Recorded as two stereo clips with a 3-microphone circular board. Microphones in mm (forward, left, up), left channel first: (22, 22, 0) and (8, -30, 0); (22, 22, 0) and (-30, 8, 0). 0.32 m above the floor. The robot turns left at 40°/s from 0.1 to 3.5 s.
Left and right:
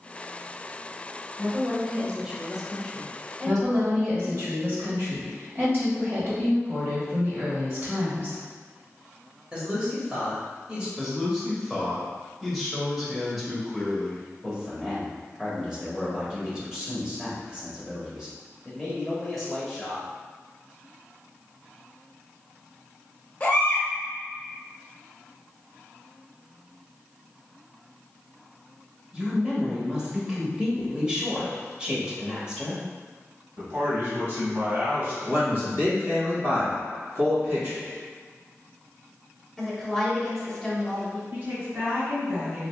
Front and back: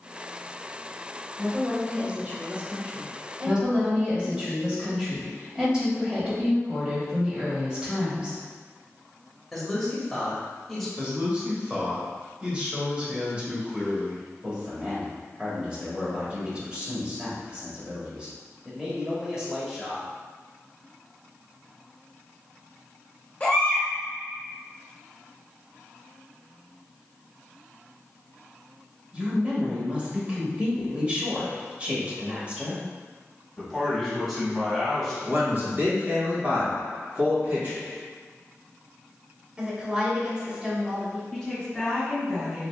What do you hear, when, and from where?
1.4 s a woman speaking: 130° right, 1.1 m; by 4.5 s 145° left, 1.1 m
3.5 s a woman speaking: 100° right, 1.6 m
9.5 s a man speaking: 70° right, 1.2 m
11.0 s a man speaking: 175° left, 1.0 m
14.4 s a man speaking: 165° right, 1.1 m
18.6 s a man speaking: 165° left, 0.9 m
23.4 s a baby crying: 50° left, 1.1 m
29.1 s a woman speaking: 155° right, 1.0 m
33.6 s a man speaking: 80° right, 1.6 m
35.2 s a man speaking: 120° right, 1.8 m
39.6 s a woman speaking: 155° left, 0.9 m
41.3 s a woman speaking: 70° right, 1.7 m